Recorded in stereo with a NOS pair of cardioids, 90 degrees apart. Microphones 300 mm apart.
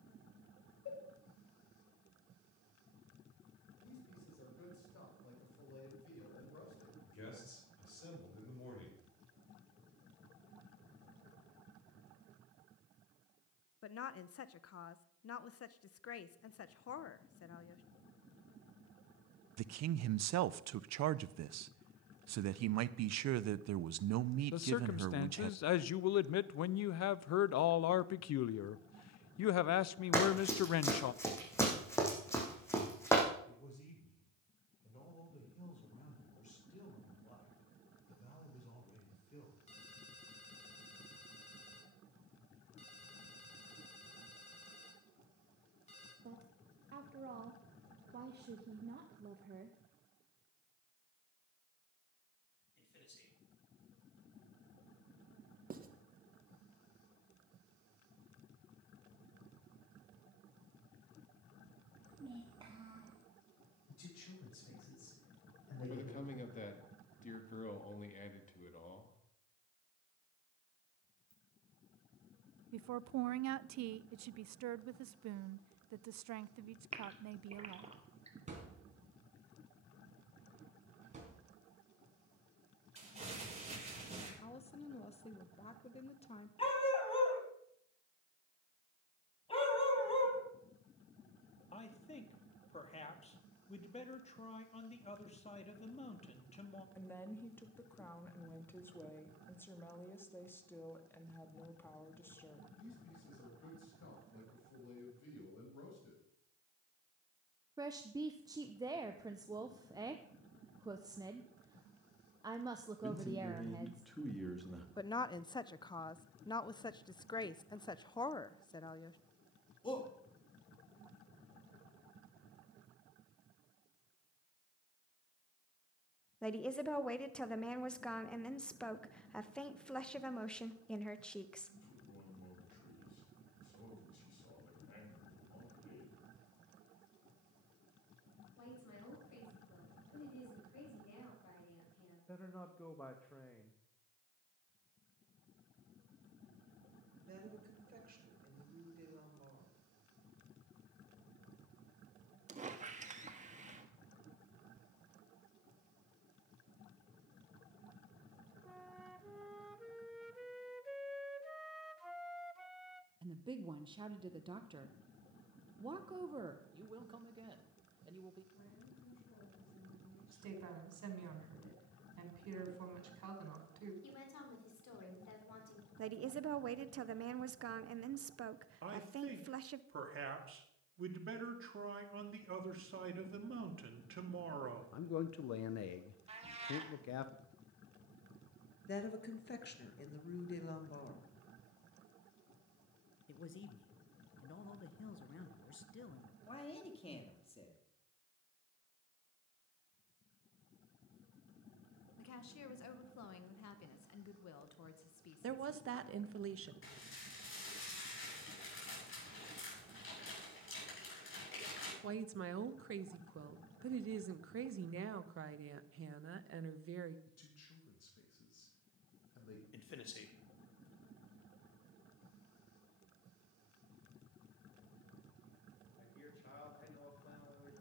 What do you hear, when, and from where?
0.8 s a cowbell: 55° left, 3 m
3.8 s a man speaking: 50° left, 7 m
7.0 s a man speaking: 50° left, 7 m
13.8 s a woman speaking: 50° left, 0.9 m
19.6 s a man speaking: 60° right, 0.5 m
24.5 s a man speaking: 65° left, 0.5 m
30.1 s running footsteps: 10° left, 4.5 m
33.5 s a man speaking: 25° left, 6.5 m
39.7 s a ringtone: 20° left, 3 m
46.2 s a woman speaking: 35° right, 1.2 m
52.8 s a man speaking: 35° left, 8 m
55.7 s writing: 30° right, 1.6 m
62.0 s a child speaking: 15° right, 2 m
63.9 s a man speaking: 65° left, 6.5 m
65.9 s a man speaking: 25° left, 2 m
71.3 s a ringtone: 10° right, 7 m
72.7 s a woman speaking: 65° right, 0.5 m
76.9 s a gasp: 20° right, 2.0 m
78.5 s a thud: 25° right, 4.5 m
83.0 s crumpling: 20° right, 6 m
84.4 s a woman speaking: 20° left, 1.4 m
86.6 s a dog barking: 20° left, 3.5 m
91.7 s a man speaking: 20° left, 2 m
97.0 s a woman speaking: 5° left, 2 m
102.7 s a man speaking: 60° left, 6.5 m
107.8 s a woman speaking: 15° right, 0.9 m
113.0 s a man speaking: straight ahead, 2.5 m
115.0 s a woman speaking: 15° left, 0.6 m
119.8 s a shout: 15° left, 2.5 m
126.4 s a woman speaking: 5° left, 1.3 m
131.7 s a man speaking: 70° left, 9 m
138.6 s a woman speaking: 70° left, 7.5 m
142.3 s a man speaking: 5° left, 1.5 m
147.3 s a woman speaking: 30° right, 6 m
152.5 s a squeak: 25° right, 1.5 m
158.7 s a flute: straight ahead, 0.9 m
163.2 s a woman speaking: 15° right, 1.0 m
166.7 s a man speaking: 15° right, 1.7 m
168.5 s a woman speaking: 40° left, 8.5 m
170.3 s a woman speaking: 65° right, 4.5 m
174.0 s a woman speaking: 65° left, 3.5 m
176.0 s a woman speaking: 50° right, 0.8 m
178.8 s a man speaking: 45° right, 2.5 m
184.9 s a man speaking: 65° left, 0.8 m
186.3 s a cat meowing: 20° right, 1.9 m
188.9 s a woman speaking: 35° left, 2 m
193.3 s a man speaking: 40° left, 1.3 m
196.5 s a man speaking: 20° left, 2.5 m
202.2 s a woman speaking: 65° left, 1.6 m
205.4 s a woman speaking: 50° right, 1.2 m
206.8 s dishes clattering: 45° left, 8.5 m
212.0 s a woman speaking: 50° right, 1.0 m
217.3 s a man speaking: 55° left, 2.5 m
219.7 s a man speaking: 45° left, 0.9 m
226.0 s a man speaking: 35° left, 7 m